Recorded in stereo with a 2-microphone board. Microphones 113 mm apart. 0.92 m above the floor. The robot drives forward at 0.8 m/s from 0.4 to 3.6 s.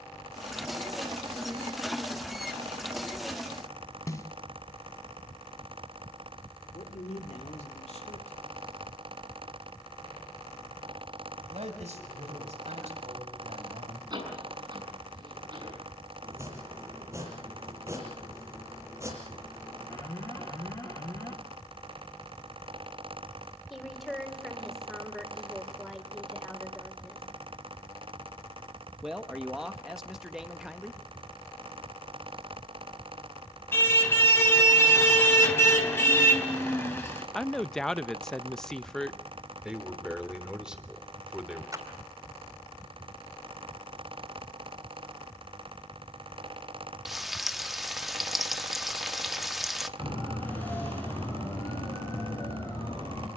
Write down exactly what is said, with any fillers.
What we need now is a script. Now this video is unexplored and He returned from his somber eagle flight into outer darkness. Well, are you off? Asked Mister Damon kindly. I've no doubt of it, said Miss Seifert. They were barely noticeable, for they were...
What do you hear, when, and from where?
4.1 s a snare drum: 30° left (ahead or behind), 1.6 m
6.7 s a man speaking: 70° left (ahead or behind), 3 m
11.5 s a man speaking: 75° right (ahead or behind), 6 m
14.1 s a door slam: 40° right (ahead or behind), 8 m
16.2 s chopping: 25° right (ahead or behind), 6.5 m
19.9 s an alarm: 30° left (ahead or behind), 3.5 m
23.7 s a woman speaking: centre (ahead or behind), 4 m
29.0 s a man speaking: 5° right (ahead or behind), 1.2 m
33.7 s a car horn: 20° left (ahead or behind), 4 m
37.4 s a man speaking: 5° left (ahead or behind), 0.6 m
39.6 s a man speaking: 5° right (ahead or behind), 3 m
41.7 s a clap: 30° right (ahead or behind), 3.5 m
47.0 s frying: centre (ahead or behind), 1.2 m
50.0 s a siren: 10° left (ahead or behind), 9 m; by 53.3 s 25° left (ahead or behind), 12 m